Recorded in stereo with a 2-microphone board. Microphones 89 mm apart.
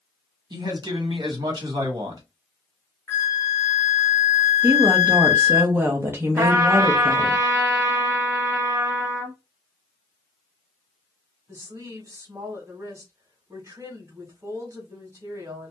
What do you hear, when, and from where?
0.5 s a man speaking: 60° right (ahead or behind), 1.3 m
3.1 s a flute: 30° left (ahead or behind), 0.6 m
4.6 s a woman speaking: 30° right (ahead or behind), 0.8 m
6.4 s a trumpet: 35° right (ahead or behind), 0.9 m
11.5 s a woman speaking: 35° right (ahead or behind), 1.3 m